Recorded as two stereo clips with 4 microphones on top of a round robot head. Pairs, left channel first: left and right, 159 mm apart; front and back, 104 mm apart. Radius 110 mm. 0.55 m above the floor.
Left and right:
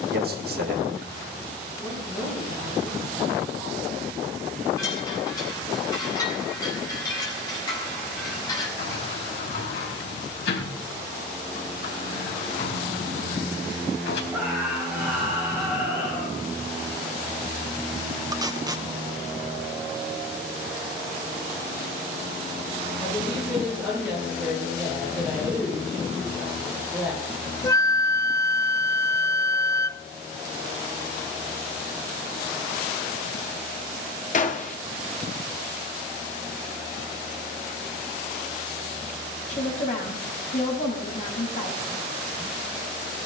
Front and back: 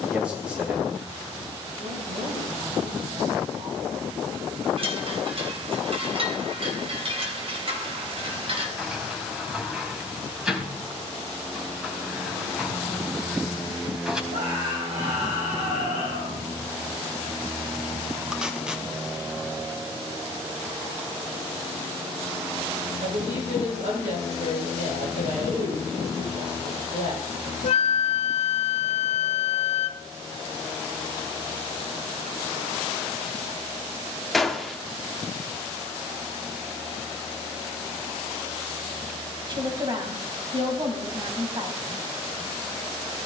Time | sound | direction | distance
0.1 | a man speaking | 95° right | 1.9 m
1.8 | a woman speaking | 170° left | 9.5 m
4.8 | a chime | 160° left | 4 m
8.8 | a sliding door | 100° left | 4 m
14.3 | a scream | 175° right | 6 m
18.3 | tape being pulled | 105° right | 1.3 m
23.0 | a woman speaking | straight behind | 9.5 m
27.6 | a flute | 20° left | 0.6 m
34.3 | a gunshot | 90° left | 1.7 m
39.5 | a woman speaking | 140° left | 4.5 m